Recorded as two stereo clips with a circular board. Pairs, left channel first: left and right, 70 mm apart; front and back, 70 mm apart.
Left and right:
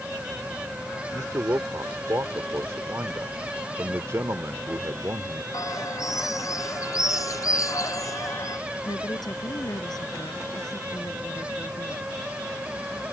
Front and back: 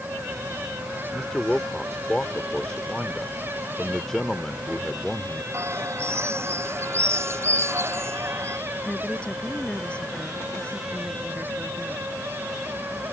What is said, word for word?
Mister Wilcox bought the horse at Wyandotte from the gentleman who had won him. Nobody took any notice of this except when it ordered for a burial.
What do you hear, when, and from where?
1.1 s a man speaking: 80° right
5.5 s a bird: 130° left
8.8 s a woman speaking: 75° left